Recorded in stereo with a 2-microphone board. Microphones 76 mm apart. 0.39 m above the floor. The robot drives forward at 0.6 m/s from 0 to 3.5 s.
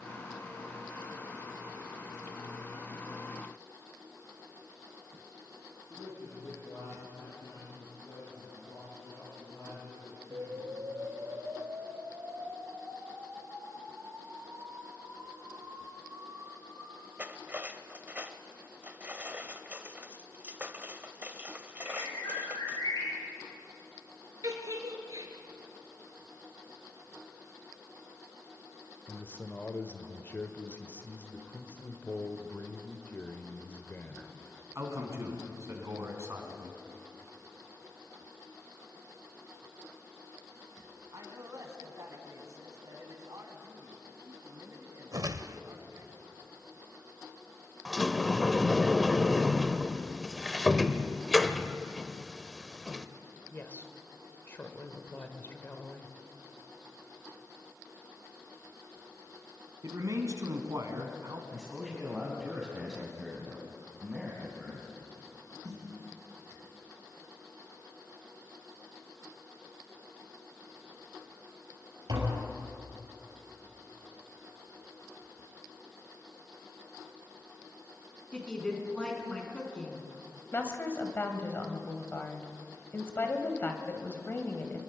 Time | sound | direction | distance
5.8 | a man speaking | 75° left (ahead or behind) | 7.5 m
10.3 | an explosion | 60° right (ahead or behind) | 6 m
17.2 | cutlery clinking | 25° right (ahead or behind) | 1.0 m
21.8 | a bird | 80° left | 9 m
24.4 | a giggle | 55° right (ahead or behind) | 2.5 m
29.1 | a man speaking | 30° left (ahead or behind) | 1.2 m
34.8 | a man speaking | 40° right (ahead or behind) | 4 m
41.1 | a man speaking | 45° right (ahead or behind) | 3 m
45.1 | a whoosh | 55° right (ahead or behind) | 0.8 m
47.9 | a sliding door | 5° left (ahead or behind) | 0.9 m
53.5 | a woman speaking | 30° left (ahead or behind) | 1.5 m
59.8 | a man speaking | 50° right (ahead or behind) | 3 m
61.5 | a man speaking | 5° right (ahead or behind) | 3 m
65.6 | a snare drum | 45° right (ahead or behind) | 5.5 m
72.1 | tapping | 65° right (ahead or behind) | 6 m
78.3 | a woman speaking | 10° left (ahead or behind) | 4 m
80.5 | a woman speaking | 30° left (ahead or behind) | 2 m